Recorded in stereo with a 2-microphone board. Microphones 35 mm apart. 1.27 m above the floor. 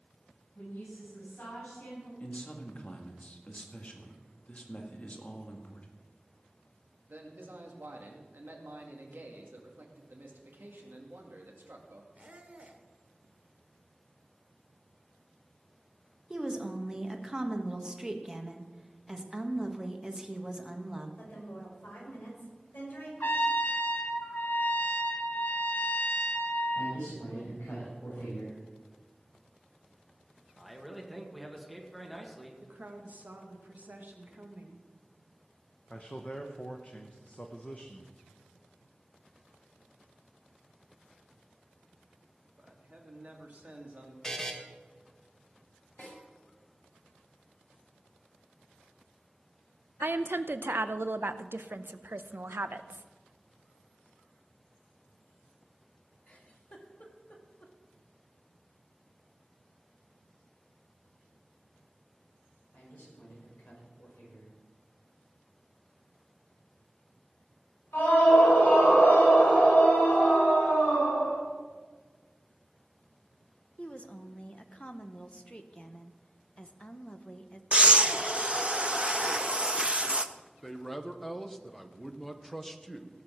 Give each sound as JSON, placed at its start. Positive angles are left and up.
{"t": 0.6, "sound": "a woman speaking", "side_deg": 60, "distance_m": 7.5}
{"t": 2.2, "sound": "a man speaking", "side_deg": 40, "distance_m": 1.9}
{"t": 7.1, "sound": "a man speaking", "side_deg": -80, "distance_m": 2.5}
{"t": 12.2, "sound": "a squeak", "side_deg": -45, "distance_m": 1.2}
{"t": 16.3, "sound": "a woman speaking", "side_deg": -25, "distance_m": 1.5}
{"t": 21.2, "sound": "a woman speaking", "side_deg": 70, "distance_m": 5.5}
{"t": 23.2, "sound": "a trumpet", "side_deg": 70, "distance_m": 1.6}
{"t": 26.8, "sound": "a man speaking", "side_deg": 90, "distance_m": 5.5}
{"t": 30.6, "sound": "a man speaking", "side_deg": 5, "distance_m": 1.9}
{"t": 32.6, "sound": "a woman speaking", "side_deg": -55, "distance_m": 1.9}
{"t": 35.9, "sound": "a man speaking", "side_deg": 40, "distance_m": 0.9}
{"t": 42.6, "sound": "a man speaking", "side_deg": -50, "distance_m": 2.0}
{"t": 44.2, "sound": "a buzzer", "side_deg": 20, "distance_m": 1.5}
{"t": 46.0, "sound": "a snare drum", "side_deg": 65, "distance_m": 6.0}
{"t": 50.0, "sound": "a woman speaking", "side_deg": -90, "distance_m": 0.7}
{"t": 56.3, "sound": "a giggle", "side_deg": 50, "distance_m": 1.5}
{"t": 62.7, "sound": "a man speaking", "side_deg": 85, "distance_m": 6.0}
{"t": 67.9, "sound": "a scream", "side_deg": 75, "distance_m": 6.0}
{"t": 73.8, "sound": "a woman speaking", "side_deg": 40, "distance_m": 1.0}
{"t": 77.7, "sound": "breathing", "side_deg": -35, "distance_m": 0.6}
{"t": 80.6, "sound": "a man speaking", "side_deg": 15, "distance_m": 1.0}